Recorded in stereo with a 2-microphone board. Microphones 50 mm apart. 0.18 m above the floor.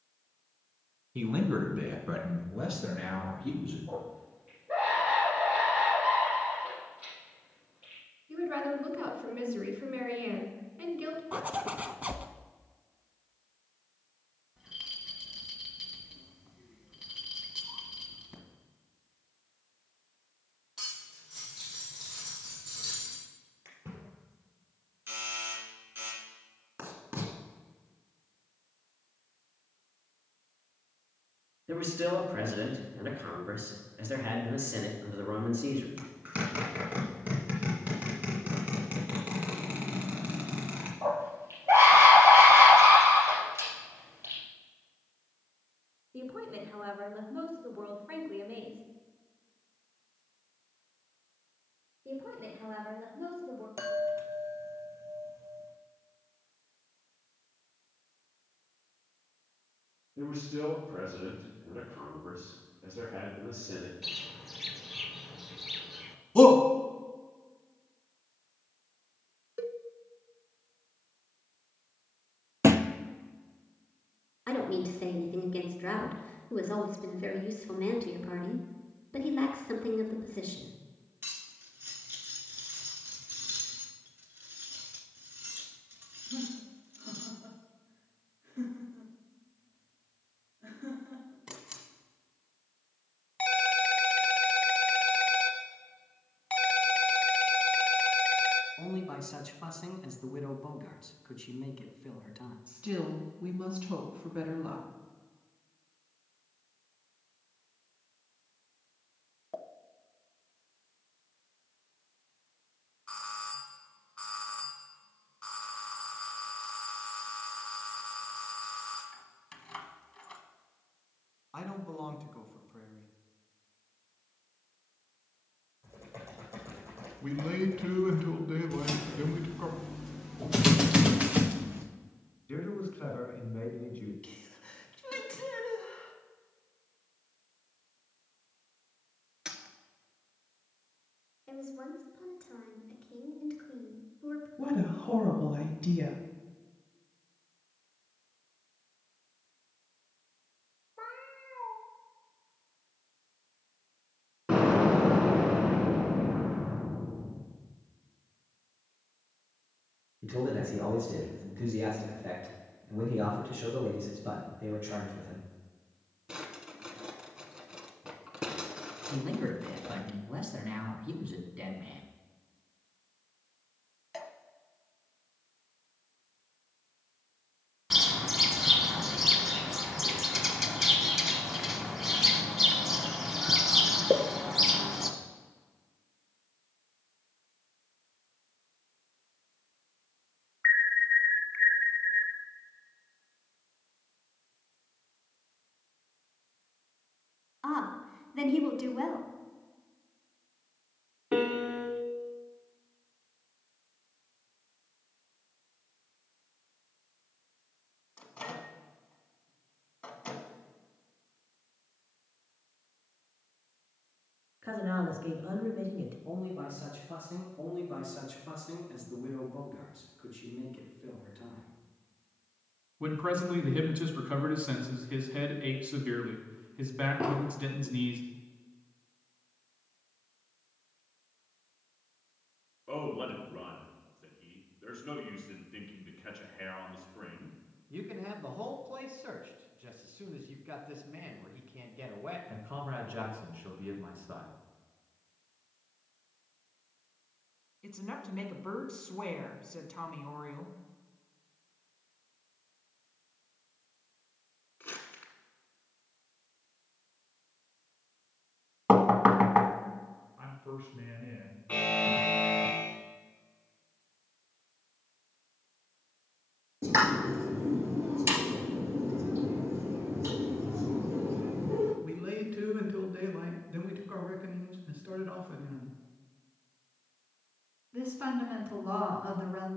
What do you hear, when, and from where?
1.1 s a man speaking: 40° right (ahead or behind), 1.5 m; by 3.8 s centre (ahead or behind), 3 m
3.9 s a scream: 35° right (ahead or behind), 4 m
8.3 s a woman speaking: 40° right (ahead or behind), 1.9 m
11.3 s a zipper: 35° right (ahead or behind), 0.6 m
14.6 s a rattle: 15° right (ahead or behind), 1.8 m
20.8 s cutlery clinking: 5° right (ahead or behind), 4 m
23.6 s a splash: 70° right (ahead or behind), 3 m
25.1 s a doorbell: 55° right (ahead or behind), 3 m
26.8 s writing: 55° right (ahead or behind), 1.8 m
31.7 s a man speaking: 55° right (ahead or behind), 2.5 m
36.0 s a zipper: 40° right (ahead or behind), 1.9 m
41.0 s a scream: 75° right (ahead or behind), 4.5 m
46.1 s a woman speaking: 45° right (ahead or behind), 1.6 m
52.0 s a woman speaking: 70° right (ahead or behind), 3 m
53.8 s a chime: 80° right, 1.0 m
60.2 s a man speaking: 65° right (ahead or behind), 3.5 m
64.0 s a bird: 5° right (ahead or behind), 0.9 m
66.3 s a shout: 25° left (ahead or behind), 1.2 m
69.6 s a cowbell: 55° right (ahead or behind), 0.5 m
72.6 s a thud: 75° right (ahead or behind), 0.5 m
74.5 s a woman speaking: 25° left (ahead or behind), 1.5 m
81.2 s cutlery clinking: 55° right (ahead or behind), 1.3 m
86.3 s laughter: 60° right (ahead or behind), 2.5 m
91.5 s a camera shutter: 20° right (ahead or behind), 1.7 m
93.4 s a ringtone: 20° left (ahead or behind), 1.0 m
98.8 s a man speaking: 15° left (ahead or behind), 1.2 m
102.7 s a woman speaking: 25° right (ahead or behind), 2 m
109.5 s a pop: 15° left (ahead or behind), 0.6 m
113.1 s a doorbell: 20° left (ahead or behind), 3 m
119.1 s keys jangling: 20° left (ahead or behind), 1.0 m
121.5 s a man speaking: 10° left (ahead or behind), 1.3 m
125.8 s typing on a keyboard: 75° right (ahead or behind), 3.5 m
127.2 s a man speaking: 30° right (ahead or behind), 1.3 m
128.7 s footsteps: 15° left (ahead or behind), 3.5 m; by 131.8 s 55° right (ahead or behind), 1.4 m
132.5 s a man speaking: 40° left (ahead or behind), 1.7 m
134.2 s a sneeze: 25° left (ahead or behind), 1.5 m
139.4 s a dropped coin: 15° right (ahead or behind), 1.0 m
141.5 s a woman speaking: 15° left (ahead or behind), 2.5 m
144.6 s a woman speaking: 25° left (ahead or behind), 2.5 m
151.0 s a cat meowing: 20° left (ahead or behind), 1.9 m
154.5 s an explosion: 15° right (ahead or behind), 1.9 m
160.2 s a man speaking: 45° right (ahead or behind), 3 m
166.3 s a drawer: 20° right (ahead or behind), 1.0 m
169.1 s a man speaking: 30° right (ahead or behind), 1.7 m
174.1 s dripping: centre (ahead or behind), 1.1 m
177.9 s a bird: 10° right (ahead or behind), 1.3 m
184.1 s a pop: 65° right (ahead or behind), 0.6 m
190.6 s an alarm: 35° left (ahead or behind), 1.0 m
197.6 s a woman speaking: 5° right (ahead or behind), 1.2 m
201.3 s a piano: 20° right (ahead or behind), 0.7 m
208.2 s a microwave: 25° left (ahead or behind), 1.1 m
214.6 s a woman speaking: 55° right (ahead or behind), 2.0 m
216.2 s a man speaking: 40° right (ahead or behind), 3.5 m
217.6 s a man speaking: 5° right (ahead or behind), 3 m
223.0 s a man speaking: 30° right (ahead or behind), 1.6 m
227.2 s an explosion: 30° right (ahead or behind), 0.8 m
232.9 s a man speaking: centre (ahead or behind), 3 m
237.9 s a man speaking: 40° right (ahead or behind), 1.4 m
242.5 s a man speaking: 45° right (ahead or behind), 1.8 m
247.8 s a woman speaking: 15° left (ahead or behind), 1.4 m
254.8 s crumpling: 45° left (ahead or behind), 1.3 m
258.9 s knocking: 30° right (ahead or behind), 0.8 m
260.4 s a man speaking: 50° right (ahead or behind), 2.5 m
261.7 s a buzzer: 30° left (ahead or behind), 2 m
266.8 s a pop: 70° right (ahead or behind), 1.8 m
272.0 s a man speaking: 40° right (ahead or behind), 2 m
277.9 s a woman speaking: 45° right (ahead or behind), 2 m